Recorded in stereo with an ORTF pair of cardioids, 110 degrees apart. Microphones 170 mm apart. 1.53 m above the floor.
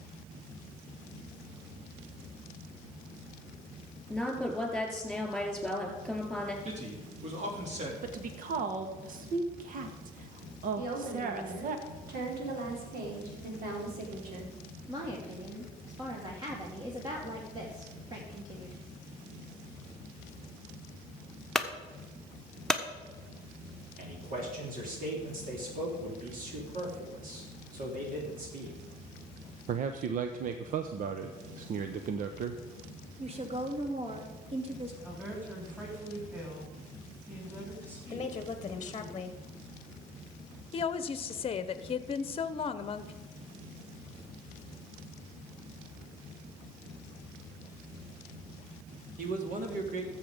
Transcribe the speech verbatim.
None but what that snail might as well have come upon it. Pity was often said. But to be called a sweet cat. Oh, Sarah, Sarah. Turn to the last page and found the signature. My opinion, as far as I have any, is about like this, Frank continued. Any questions or statements they spoke would be superfluous, so they didn't speak. Perhaps you'd like to make a fuss about it, sneered the conductor. You shall go no more into this... Albert turned frightfully pale. He endeavored to speak. The major looked at him sharply. He always used to say that he had been so long among... He was one of your great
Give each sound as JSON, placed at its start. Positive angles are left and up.
{"t": 4.1, "sound": "a woman speaking", "azimuth_deg": 5, "distance_m": 3.5}
{"t": 6.7, "sound": "a man speaking", "azimuth_deg": -40, "distance_m": 3.5}
{"t": 8.0, "sound": "a woman speaking", "azimuth_deg": -55, "distance_m": 1.5}
{"t": 10.8, "sound": "a woman speaking", "azimuth_deg": -70, "distance_m": 4.5}
{"t": 14.9, "sound": "a woman speaking", "azimuth_deg": -25, "distance_m": 1.8}
{"t": 21.6, "sound": "a clunk", "azimuth_deg": 5, "distance_m": 1.3}
{"t": 24.0, "sound": "a man speaking", "azimuth_deg": -55, "distance_m": 3.5}
{"t": 29.7, "sound": "a man speaking", "azimuth_deg": -55, "distance_m": 0.8}
{"t": 33.2, "sound": "a woman speaking", "azimuth_deg": -35, "distance_m": 2.5}
{"t": 35.0, "sound": "a woman speaking", "azimuth_deg": -10, "distance_m": 6.0}
{"t": 38.1, "sound": "a woman speaking", "azimuth_deg": 25, "distance_m": 1.2}
{"t": 40.7, "sound": "a woman speaking", "azimuth_deg": 35, "distance_m": 1.0}
{"t": 49.2, "sound": "a man speaking", "azimuth_deg": -50, "distance_m": 2.5}